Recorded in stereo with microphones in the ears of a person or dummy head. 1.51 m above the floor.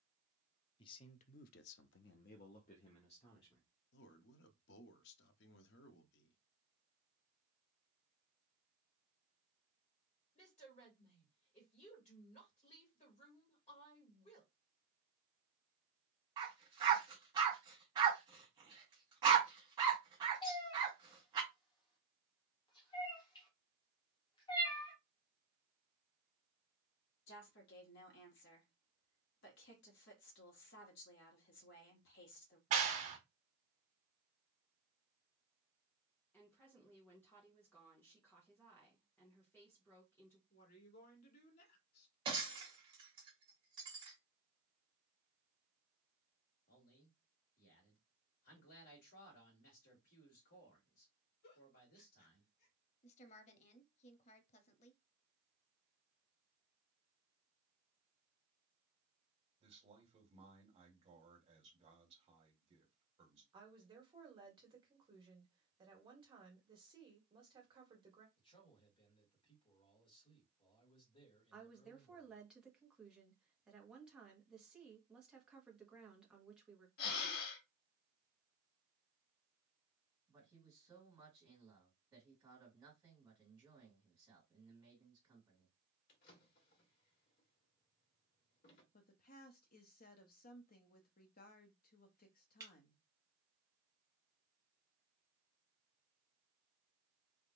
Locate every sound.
0.8 s a man speaking: 25° left (ahead or behind), 0.8 m; by 3.7 s 30° left (ahead or behind), 1.3 m
3.9 s a man speaking: 70° left (ahead or behind), 0.7 m
10.3 s a woman speaking: 40° left (ahead or behind), 2.5 m
16.4 s a dog barking: 25° right (ahead or behind), 2 m
20.4 s a cat meowing: 35° left (ahead or behind), 1.3 m
27.3 s a woman speaking: 70° left (ahead or behind), 1.6 m
32.7 s a clap: 45° right (ahead or behind), 1.2 m
36.3 s a woman speaking: 15° left (ahead or behind), 1.5 m
40.5 s a woman speaking: 60° left (ahead or behind), 1.7 m
42.2 s breaking glass: 25° right (ahead or behind), 1.7 m
46.7 s a man speaking: 65° left (ahead or behind), 2 m
51.4 s a giggle: 60° left (ahead or behind), 1.4 m
53.0 s a woman speaking: 35° left (ahead or behind), 0.8 m
59.6 s a man speaking: 30° right (ahead or behind), 1.6 m
63.5 s a woman speaking: 25° right (ahead or behind), 1.7 m
68.4 s a man speaking: 35° left (ahead or behind), 2.5 m
71.5 s a woman speaking: centre (ahead or behind), 1.2 m
77.0 s breathing: 55° left (ahead or behind), 1.2 m
80.3 s a man speaking: 15° right (ahead or behind), 2.5 m
86.1 s a drawer: 60° left (ahead or behind), 1.7 m
88.9 s a woman speaking: 55° left (ahead or behind), 0.8 m
92.6 s breaking glass: 20° right (ahead or behind), 1.4 m